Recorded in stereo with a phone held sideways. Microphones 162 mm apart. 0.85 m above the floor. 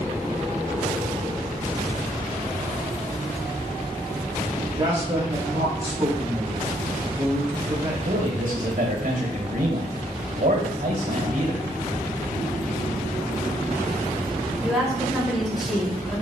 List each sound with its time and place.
4.8 s a man speaking: 20° right (ahead or behind), 3.5 m
8.1 s a man speaking: 65° right (ahead or behind), 3 m
14.6 s a woman speaking: centre (ahead or behind), 4 m